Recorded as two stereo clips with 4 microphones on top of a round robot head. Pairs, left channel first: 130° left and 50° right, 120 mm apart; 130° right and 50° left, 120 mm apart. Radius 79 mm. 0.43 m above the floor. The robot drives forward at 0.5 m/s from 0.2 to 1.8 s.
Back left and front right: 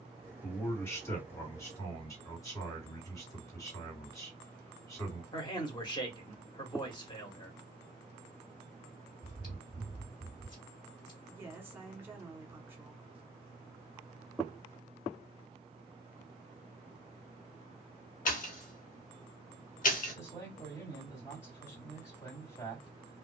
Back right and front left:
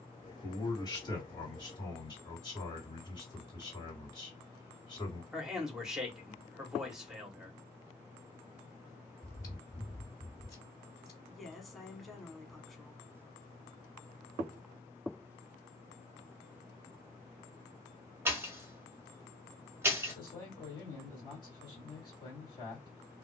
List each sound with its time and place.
0.4 s a man speaking: 165° right, 1.6 m; by 5.2 s 170° right, 2 m
5.3 s a man speaking: 130° left, 1.0 m
9.2 s chewing: 175° left, 2 m
11.3 s a woman speaking: 40° right, 0.9 m
18.2 s a pop: 120° left, 0.7 m
20.1 s a man speaking: 170° right, 2.0 m